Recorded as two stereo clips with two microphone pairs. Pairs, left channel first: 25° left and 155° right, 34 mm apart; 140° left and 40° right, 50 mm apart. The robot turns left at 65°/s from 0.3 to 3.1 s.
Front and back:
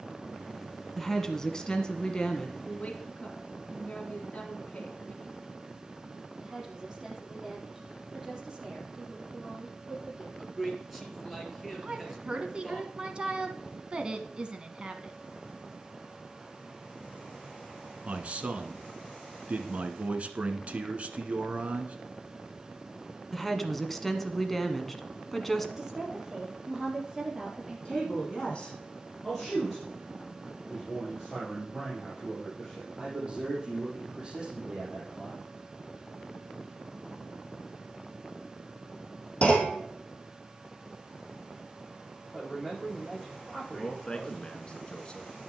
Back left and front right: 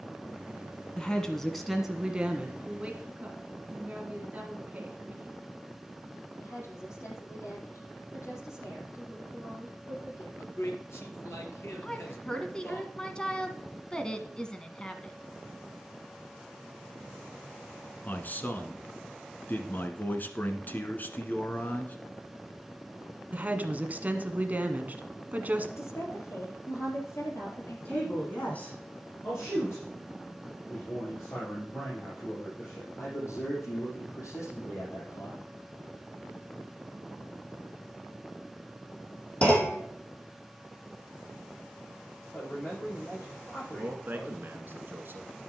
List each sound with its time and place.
1.0 s a woman speaking: 100° left, 1.7 m; by 2.5 s straight ahead, 1.7 m
2.6 s a woman speaking: 45° left, 2.0 m; by 5.4 s 15° left, 2.0 m
6.4 s a woman speaking: 125° left, 5.5 m
10.4 s a man speaking: 115° left, 3.5 m
11.8 s a woman speaking: 170° right, 1.2 m
18.1 s a man speaking: 175° left, 1.5 m
23.3 s a woman speaking: 45° right, 1.3 m
25.8 s a woman speaking: 130° left, 4.5 m
27.9 s a woman speaking: 85° left, 7 m
29.2 s a man speaking: 110° left, 5 m
33.0 s a man speaking: 130° left, 4.5 m
39.4 s a clunk: 80° left, 2.5 m
42.3 s a man speaking: 115° left, 8 m
43.8 s a man speaking: 15° right, 1.7 m